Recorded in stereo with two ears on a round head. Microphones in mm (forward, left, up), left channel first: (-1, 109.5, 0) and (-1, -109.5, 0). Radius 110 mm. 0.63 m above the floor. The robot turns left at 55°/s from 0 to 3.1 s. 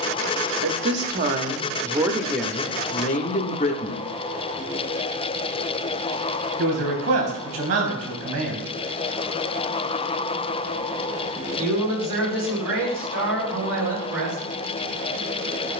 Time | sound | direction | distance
0.6 | a woman speaking | 90° right | 0.8 m
6.6 | a man speaking | 55° right (ahead or behind) | 3 m
11.6 | a man speaking | 75° right (ahead or behind) | 4.5 m